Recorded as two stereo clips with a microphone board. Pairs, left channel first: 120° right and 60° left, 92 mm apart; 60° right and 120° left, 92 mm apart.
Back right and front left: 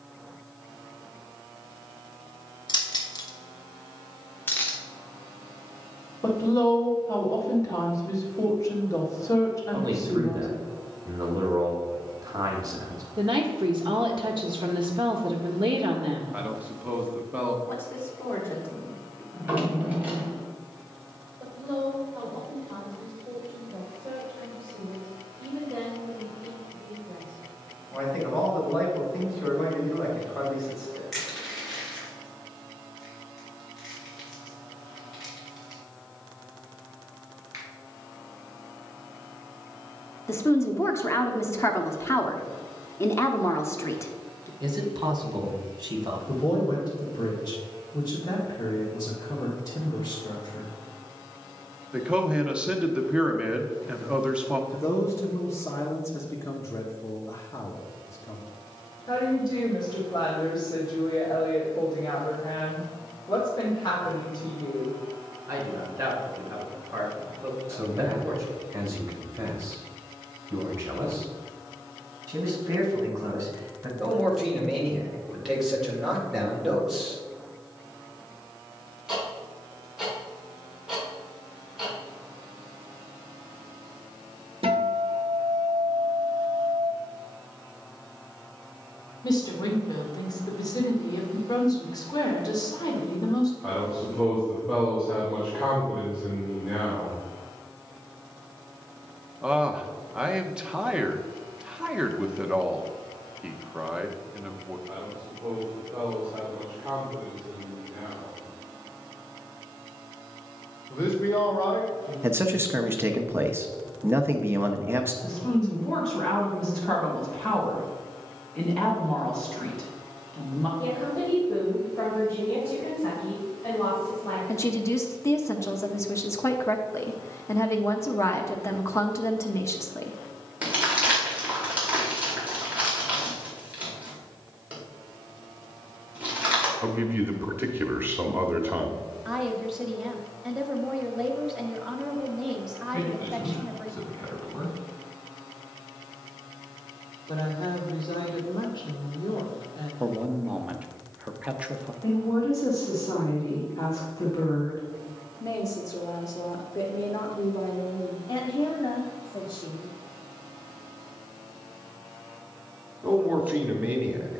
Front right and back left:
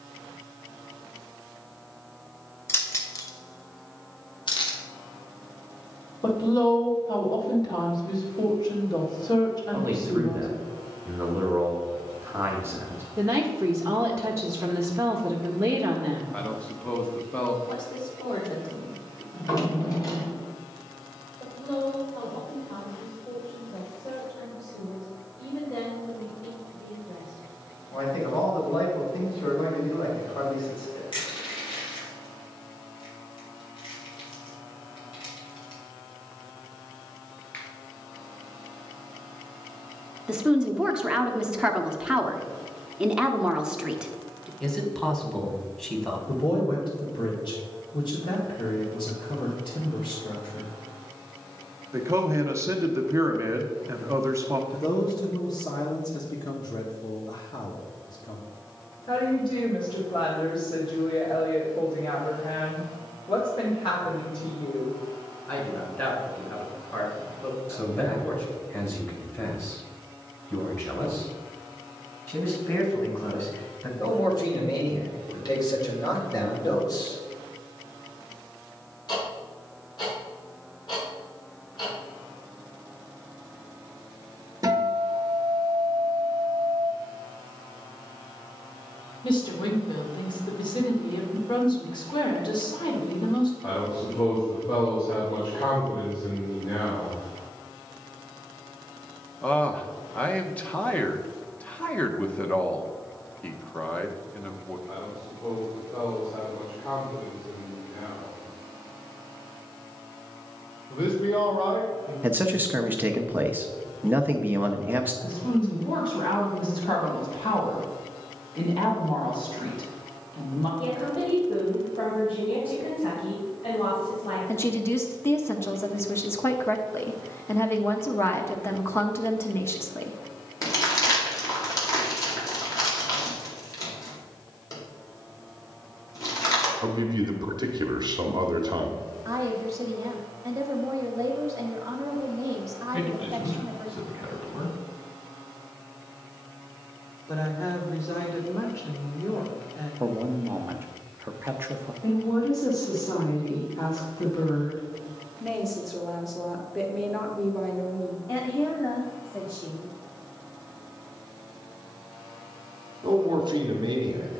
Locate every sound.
2.7 s keys jangling: 115° right, 1.0 m; by 4.8 s 50° right, 1.3 m
6.2 s a woman speaking: 80° right, 1.6 m
9.7 s a man speaking: 70° left, 1.4 m
13.2 s a woman speaking: 60° left, 0.9 m
16.3 s a man speaking: 5° left, 1.0 m
17.6 s a woman speaking: 60° right, 1.9 m
19.3 s a drawer: 10° right, 1.8 m
21.4 s a woman speaking: 5° right, 2.5 m
27.9 s a man speaking: 30° right, 3.5 m
31.1 s crushing: 30° right, 3 m
37.5 s a finger snap: 5° left, 3 m
40.3 s a woman speaking: 165° right, 0.8 m
44.6 s a man speaking: 25° left, 1.6 m
46.3 s a man speaking: 75° right, 1.8 m
51.9 s a man speaking: 130° left, 0.8 m
54.7 s a man speaking: 75° right, 1.0 m
59.1 s a woman speaking: 75° right, 1.9 m
65.5 s a man speaking: 5° left, 3 m
67.7 s a man speaking: straight ahead, 2.5 m
72.3 s a man speaking: 5° left, 2.5 m
74.0 s a man speaking: 25° right, 2 m
79.1 s ticking: 25° right, 3 m
84.6 s a guitar: 70° left, 0.7 m
89.2 s a woman speaking: 80° right, 1.7 m
93.6 s a man speaking: 25° right, 1.9 m
99.4 s a man speaking: 5° right, 0.7 m
104.9 s a man speaking: 5° right, 2 m
110.9 s a man speaking: 60° right, 2 m
112.2 s a man speaking: 80° left, 0.7 m
115.2 s a woman speaking: 40° right, 3 m
120.8 s a woman speaking: 55° right, 3 m
124.5 s a woman speaking: 95° right, 0.7 m
130.6 s crumpling: 15° right, 2 m
136.8 s a man speaking: 120° left, 1.1 m
139.2 s a woman speaking: 140° left, 1.3 m
142.9 s a man speaking: 60° right, 3 m
147.3 s a woman speaking: 110° right, 1.6 m
150.0 s a man speaking: 120° left, 0.6 m
152.0 s a woman speaking: 85° right, 1.5 m
155.4 s a woman speaking: 150° right, 1.0 m
158.3 s a woman speaking: 100° right, 1.5 m
163.0 s a man speaking: 130° left, 1.2 m